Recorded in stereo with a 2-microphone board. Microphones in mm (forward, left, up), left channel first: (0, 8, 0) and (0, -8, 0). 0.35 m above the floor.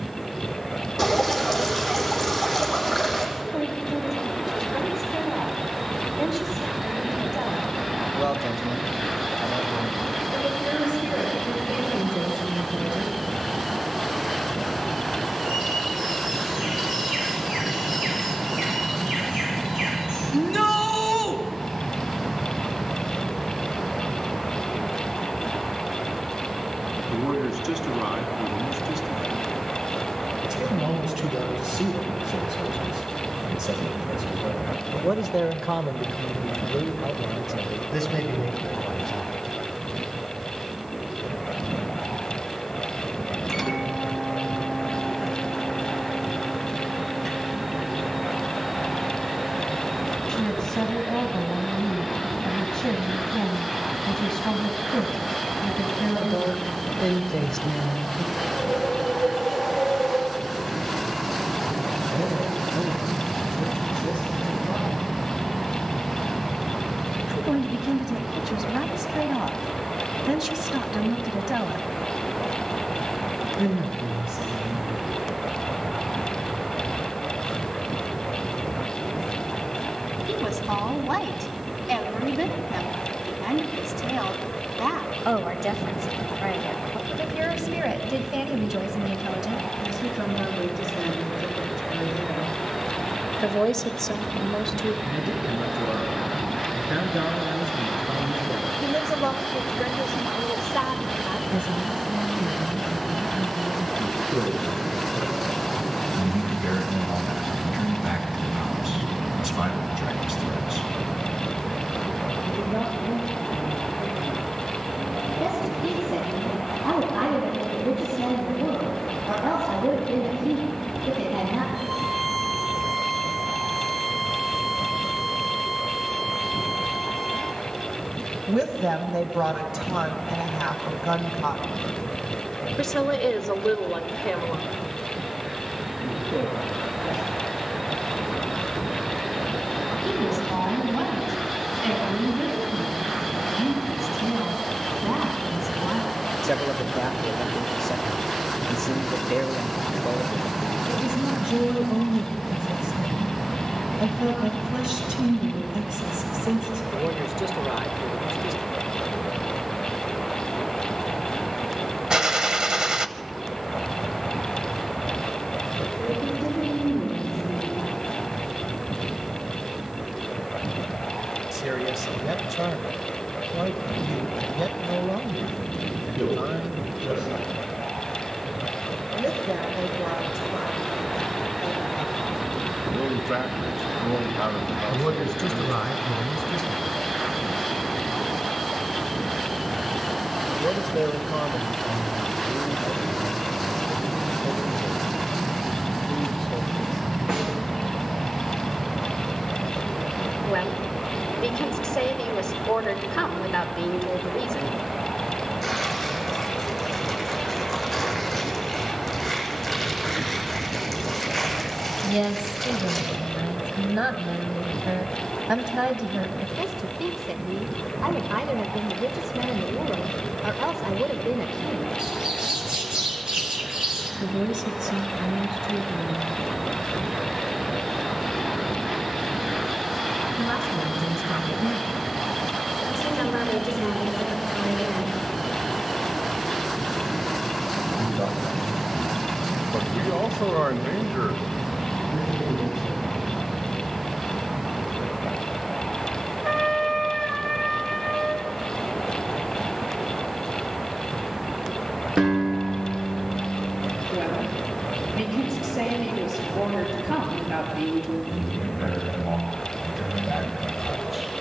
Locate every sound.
1.0 s dripping: 5° right (ahead or behind), 7 m
3.4 s a woman speaking: 5° right (ahead or behind), 1.9 m
8.2 s a man speaking: 5° right (ahead or behind), 1.4 m
10.3 s a woman speaking: 50° right (ahead or behind), 9.5 m
15.4 s a bird: 70° right (ahead or behind), 9 m
20.3 s a shout: centre (ahead or behind), 2.5 m
27.1 s a man speaking: 30° right (ahead or behind), 2.5 m
30.4 s a man speaking: 45° right (ahead or behind), 6.5 m
34.9 s a man speaking: 20° right (ahead or behind), 0.9 m
37.9 s a man speaking: 10° left (ahead or behind), 2 m
43.5 s a microwave: 5° right (ahead or behind), 2 m
50.3 s a woman speaking: 25° left (ahead or behind), 2.5 m
56.2 s a woman speaking: 20° left (ahead or behind), 1.4 m
58.4 s a whoosh: 35° right (ahead or behind), 4 m
62.1 s a man speaking: 80° right, 7 m
67.3 s a woman speaking: 35° right (ahead or behind), 1.9 m
73.6 s a man speaking: 45° right (ahead or behind), 4 m
80.3 s a woman speaking: 15° right (ahead or behind), 2 m
85.2 s a woman speaking: 5° right (ahead or behind), 1.6 m
87.1 s a woman speaking: 30° right (ahead or behind), 1.8 m
89.8 s a woman speaking: 35° right (ahead or behind), 4.5 m
93.4 s a woman speaking: 25° left (ahead or behind), 1.0 m
95.0 s a man speaking: 55° right (ahead or behind), 3.5 m
98.8 s a woman speaking: centre (ahead or behind), 1.0 m
101.5 s a woman speaking: 70° right (ahead or behind), 4 m
104.0 s a man speaking: 50° right (ahead or behind), 2.5 m
106.2 s a man speaking: 35° right (ahead or behind), 4 m
112.5 s a woman speaking: 30° right (ahead or behind), 7.5 m
115.4 s a woman speaking: 40° right (ahead or behind), 9.5 m
121.7 s a violin: 20° right (ahead or behind), 9.5 m
128.5 s a woman speaking: 45° right (ahead or behind), 1.7 m
132.8 s a woman speaking: 25° left (ahead or behind), 1.1 m
136.0 s a man speaking: 45° right (ahead or behind), 6.5 m
140.1 s a woman speaking: 15° right (ahead or behind), 8.5 m
146.4 s a man speaking: 15° left (ahead or behind), 0.9 m
150.9 s a woman speaking: 55° right (ahead or behind), 6.5 m
156.9 s a man speaking: 25° right (ahead or behind), 1.2 m
162.1 s a gunshot: 55° right (ahead or behind), 0.9 m
166.0 s a woman speaking: 5° right (ahead or behind), 6.5 m
171.5 s a man speaking: 25° right (ahead or behind), 1.4 m
175.8 s a man speaking: 60° right (ahead or behind), 9.5 m
179.1 s a woman speaking: 45° right (ahead or behind), 6 m
182.8 s a man speaking: 25° right (ahead or behind), 1.6 m
184.9 s a man speaking: 40° left (ahead or behind), 1.4 m
190.5 s a man speaking: 15° left (ahead or behind), 1.0 m
197.3 s a snare drum: 55° right (ahead or behind), 9.5 m
200.4 s a woman speaking: 30° left (ahead or behind), 1.2 m
205.6 s tearing paper: centre (ahead or behind), 9 m
212.0 s a woman speaking: 60° right (ahead or behind), 2 m
216.6 s a woman speaking: 20° right (ahead or behind), 1.1 m
222.0 s a bird: 70° right (ahead or behind), 3.5 m
224.2 s a woman speaking: 40° right (ahead or behind), 3.5 m
230.4 s a woman speaking: 35° right (ahead or behind), 4.5 m
232.9 s a woman speaking: 15° right (ahead or behind), 4.5 m
237.9 s a man speaking: 30° right (ahead or behind), 1.7 m
239.7 s a man speaking: 30° right (ahead or behind), 1.3 m
242.1 s a man speaking: 50° right (ahead or behind), 8.5 m
246.4 s a trumpet: 5° right (ahead or behind), 4 m
252.2 s a guitar: 75° right (ahead or behind), 4.5 m
254.1 s a woman speaking: 40° right (ahead or behind), 8 m
258.3 s a man speaking: 20° right (ahead or behind), 9.5 m